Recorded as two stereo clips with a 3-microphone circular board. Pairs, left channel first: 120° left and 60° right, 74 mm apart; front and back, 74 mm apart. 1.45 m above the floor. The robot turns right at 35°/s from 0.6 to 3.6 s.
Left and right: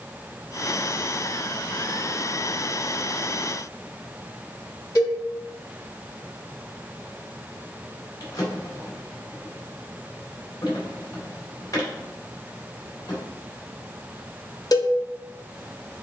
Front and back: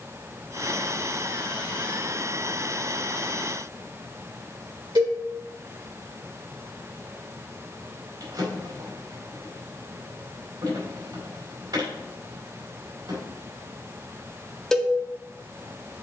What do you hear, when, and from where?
5.0 s a cowbell: 165° left, 3 m
8.2 s a drawer: 160° left, 3 m
14.7 s a cowbell: 85° left, 0.8 m